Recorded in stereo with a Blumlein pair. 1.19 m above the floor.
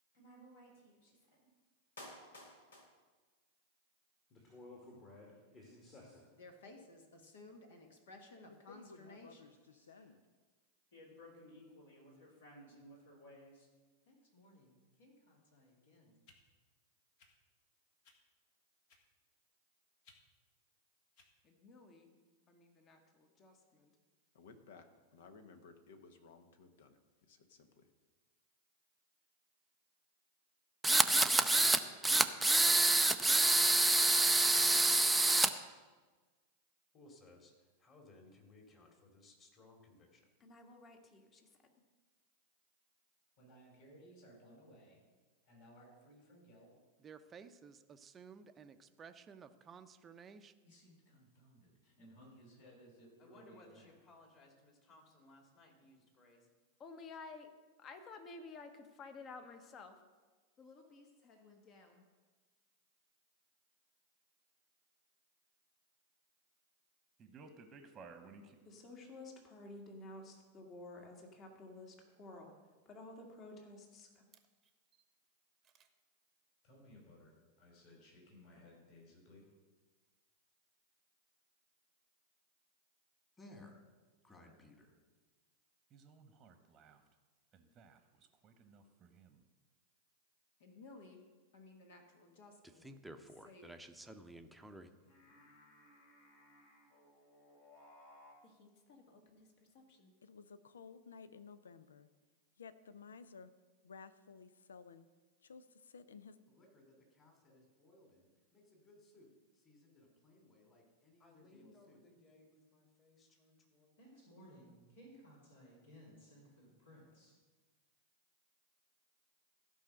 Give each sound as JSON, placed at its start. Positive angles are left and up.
{"t": 0.1, "sound": "a woman speaking", "azimuth_deg": 65, "distance_m": 6.5}
{"t": 2.0, "sound": "a clap", "azimuth_deg": 65, "distance_m": 2.0}
{"t": 4.3, "sound": "a man speaking", "azimuth_deg": 30, "distance_m": 2.0}
{"t": 6.3, "sound": "a woman speaking", "azimuth_deg": 60, "distance_m": 1.7}
{"t": 8.5, "sound": "a man speaking", "azimuth_deg": 70, "distance_m": 0.6}
{"t": 10.9, "sound": "a man speaking", "azimuth_deg": 65, "distance_m": 5.0}
{"t": 14.1, "sound": "a woman speaking", "azimuth_deg": 60, "distance_m": 3.0}
{"t": 16.3, "sound": "a whoosh", "azimuth_deg": 50, "distance_m": 1.6}
{"t": 21.4, "sound": "a woman speaking", "azimuth_deg": 25, "distance_m": 1.4}
{"t": 24.4, "sound": "a man speaking", "azimuth_deg": 55, "distance_m": 1.2}
{"t": 30.8, "sound": "a drill", "azimuth_deg": -5, "distance_m": 0.5}
{"t": 36.9, "sound": "a man speaking", "azimuth_deg": 30, "distance_m": 2.5}
{"t": 40.4, "sound": "a woman speaking", "azimuth_deg": 25, "distance_m": 1.6}
{"t": 43.4, "sound": "a man speaking", "azimuth_deg": 50, "distance_m": 6.5}
{"t": 47.0, "sound": "a woman speaking", "azimuth_deg": -20, "distance_m": 0.7}
{"t": 50.6, "sound": "a man speaking", "azimuth_deg": 60, "distance_m": 6.5}
{"t": 53.2, "sound": "a woman speaking", "azimuth_deg": 35, "distance_m": 3.0}
{"t": 56.8, "sound": "a woman speaking", "azimuth_deg": 30, "distance_m": 1.2}
{"t": 60.6, "sound": "a woman speaking", "azimuth_deg": 35, "distance_m": 1.2}
{"t": 67.2, "sound": "a man speaking", "azimuth_deg": -20, "distance_m": 1.1}
{"t": 68.7, "sound": "a woman speaking", "azimuth_deg": 30, "distance_m": 1.8}
{"t": 74.3, "sound": "a camera shutter", "azimuth_deg": -25, "distance_m": 1.0}
{"t": 76.6, "sound": "a man speaking", "azimuth_deg": 45, "distance_m": 5.5}
{"t": 83.4, "sound": "a man speaking", "azimuth_deg": 20, "distance_m": 2.5}
{"t": 85.9, "sound": "a man speaking", "azimuth_deg": -30, "distance_m": 1.0}
{"t": 90.6, "sound": "a woman speaking", "azimuth_deg": 55, "distance_m": 1.5}
{"t": 92.6, "sound": "a man speaking", "azimuth_deg": 0, "distance_m": 0.9}
{"t": 95.0, "sound": "singing", "azimuth_deg": 55, "distance_m": 3.0}
{"t": 98.4, "sound": "a woman speaking", "azimuth_deg": 50, "distance_m": 2.0}
{"t": 100.2, "sound": "a woman speaking", "azimuth_deg": 65, "distance_m": 0.5}
{"t": 106.5, "sound": "a man speaking", "azimuth_deg": 30, "distance_m": 3.5}
{"t": 111.2, "sound": "a woman speaking", "azimuth_deg": 30, "distance_m": 2.5}
{"t": 114.0, "sound": "a woman speaking", "azimuth_deg": 65, "distance_m": 3.5}